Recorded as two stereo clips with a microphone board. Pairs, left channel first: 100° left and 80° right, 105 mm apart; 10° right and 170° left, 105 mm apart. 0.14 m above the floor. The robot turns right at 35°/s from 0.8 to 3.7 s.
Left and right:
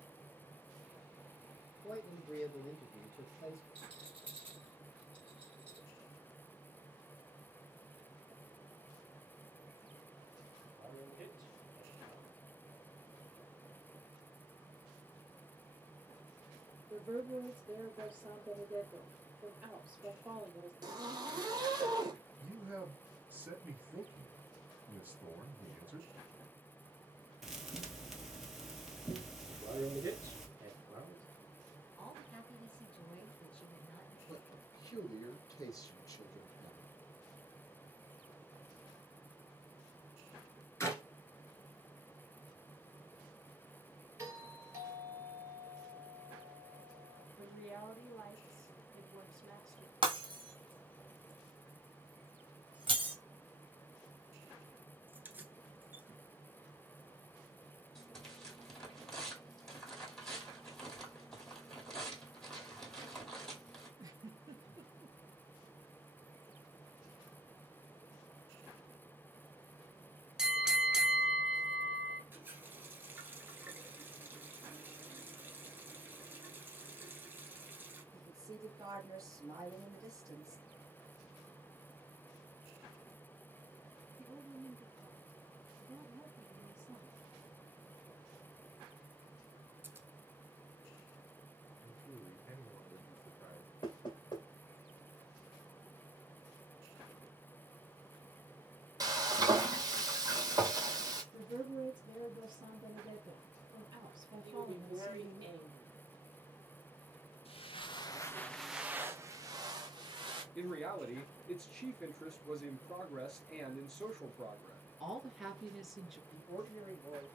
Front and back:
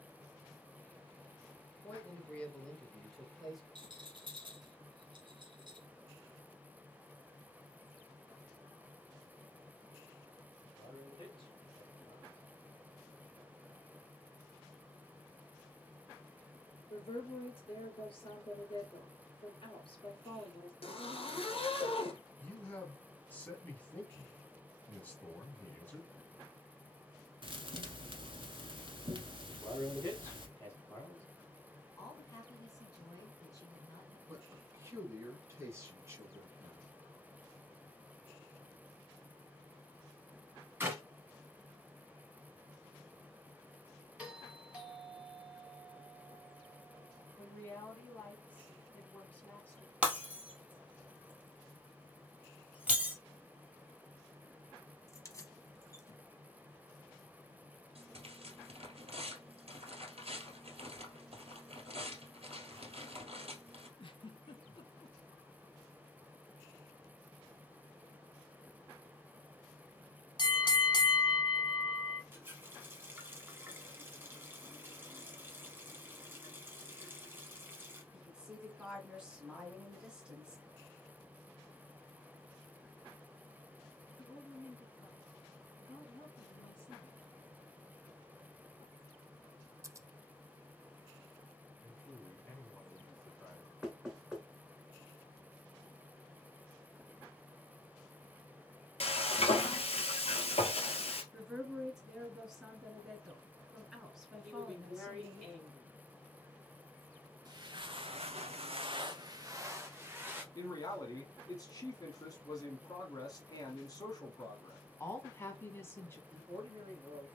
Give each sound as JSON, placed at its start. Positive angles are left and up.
{"t": 1.8, "sound": "a man speaking", "azimuth_deg": 25, "distance_m": 1.2}
{"t": 3.8, "sound": "a rattle", "azimuth_deg": 170, "distance_m": 1.7}
{"t": 10.6, "sound": "a man speaking", "azimuth_deg": 5, "distance_m": 1.7}
{"t": 16.9, "sound": "a woman speaking", "azimuth_deg": -10, "distance_m": 1.6}
{"t": 20.8, "sound": "a zipper", "azimuth_deg": -30, "distance_m": 1.3}
{"t": 22.4, "sound": "a man speaking", "azimuth_deg": -45, "distance_m": 1.6}
{"t": 27.4, "sound": "a thud", "azimuth_deg": -165, "distance_m": 1.2}
{"t": 29.5, "sound": "a man speaking", "azimuth_deg": -55, "distance_m": 1.6}
{"t": 32.0, "sound": "a woman speaking", "azimuth_deg": 25, "distance_m": 1.9}
{"t": 34.3, "sound": "a man speaking", "azimuth_deg": 120, "distance_m": 1.8}
{"t": 40.8, "sound": "a clap", "azimuth_deg": 120, "distance_m": 1.3}
{"t": 44.2, "sound": "a doorbell", "azimuth_deg": -115, "distance_m": 2.0}
{"t": 47.4, "sound": "a woman speaking", "azimuth_deg": 25, "distance_m": 1.2}
{"t": 50.0, "sound": "breaking glass", "azimuth_deg": -110, "distance_m": 1.6}
{"t": 55.1, "sound": "keys jangling", "azimuth_deg": -25, "distance_m": 0.8}
{"t": 58.0, "sound": "tearing paper", "azimuth_deg": -175, "distance_m": 1.6}
{"t": 64.0, "sound": "a giggle", "azimuth_deg": -35, "distance_m": 0.7}
{"t": 70.4, "sound": "a bell", "azimuth_deg": 0, "distance_m": 0.5}
{"t": 72.3, "sound": "a running tap", "azimuth_deg": -135, "distance_m": 1.1}
{"t": 78.1, "sound": "a woman speaking", "azimuth_deg": -110, "distance_m": 2.0}
{"t": 84.2, "sound": "a woman speaking", "azimuth_deg": -10, "distance_m": 2.0}
{"t": 89.8, "sound": "scissors", "azimuth_deg": -135, "distance_m": 0.5}
{"t": 91.8, "sound": "a man speaking", "azimuth_deg": 50, "distance_m": 1.2}
{"t": 93.8, "sound": "knocking", "azimuth_deg": 90, "distance_m": 2.0}
{"t": 99.0, "sound": "frying", "azimuth_deg": -25, "distance_m": 0.9}
{"t": 101.3, "sound": "a woman speaking", "azimuth_deg": -105, "distance_m": 2.5}
{"t": 104.4, "sound": "a woman speaking", "azimuth_deg": -110, "distance_m": 1.9}
{"t": 107.5, "sound": "footsteps", "azimuth_deg": 120, "distance_m": 0.9}
{"t": 110.5, "sound": "a man speaking", "azimuth_deg": 15, "distance_m": 1.3}
{"t": 115.0, "sound": "a woman speaking", "azimuth_deg": 5, "distance_m": 1.2}
{"t": 116.3, "sound": "a man speaking", "azimuth_deg": 160, "distance_m": 2.0}